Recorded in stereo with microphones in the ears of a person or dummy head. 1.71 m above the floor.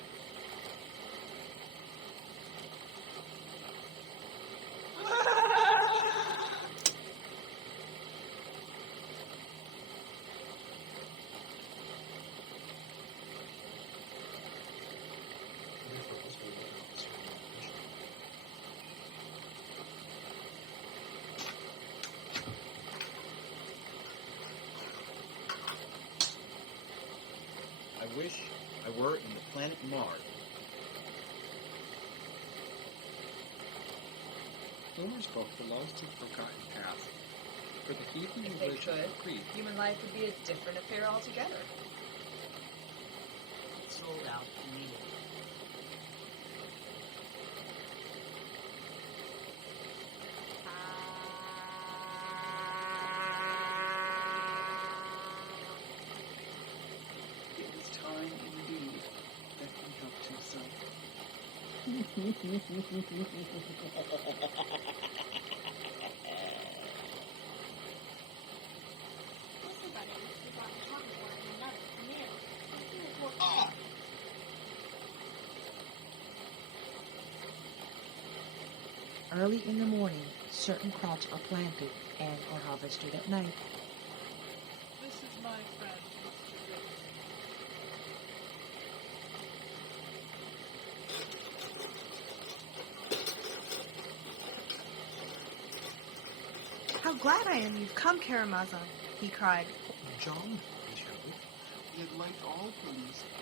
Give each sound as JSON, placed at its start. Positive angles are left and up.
{"t": 5.0, "sound": "laughter", "side_deg": -25, "distance_m": 1.2}
{"t": 6.8, "sound": "a crack", "side_deg": -55, "distance_m": 1.1}
{"t": 15.8, "sound": "a man speaking", "side_deg": 50, "distance_m": 2.5}
{"t": 21.4, "sound": "tearing paper", "side_deg": 25, "distance_m": 1.2}
{"t": 22.9, "sound": "scissors", "side_deg": 50, "distance_m": 2.5}
{"t": 26.2, "sound": "a clap", "side_deg": -60, "distance_m": 1.6}
{"t": 28.0, "sound": "a man speaking", "side_deg": 45, "distance_m": 0.7}
{"t": 35.0, "sound": "a man speaking", "side_deg": 50, "distance_m": 0.7}
{"t": 38.5, "sound": "a woman speaking", "side_deg": -70, "distance_m": 1.1}
{"t": 43.8, "sound": "a man speaking", "side_deg": 65, "distance_m": 2.5}
{"t": 50.6, "sound": "a trumpet", "side_deg": -10, "distance_m": 0.8}
{"t": 57.6, "sound": "a woman speaking", "side_deg": 45, "distance_m": 1.5}
{"t": 61.9, "sound": "laughter", "side_deg": 35, "distance_m": 0.5}
{"t": 69.7, "sound": "a woman speaking", "side_deg": 35, "distance_m": 2.5}
{"t": 73.4, "sound": "a shout", "side_deg": 50, "distance_m": 0.8}
{"t": 79.3, "sound": "a woman speaking", "side_deg": -75, "distance_m": 0.5}
{"t": 85.0, "sound": "a woman speaking", "side_deg": -35, "distance_m": 0.9}
{"t": 91.1, "sound": "a drawer", "side_deg": 60, "distance_m": 1.6}
{"t": 97.0, "sound": "a woman speaking", "side_deg": -50, "distance_m": 0.6}
{"t": 100.0, "sound": "a man speaking", "side_deg": 70, "distance_m": 1.1}
{"t": 101.9, "sound": "a man speaking", "side_deg": -70, "distance_m": 0.8}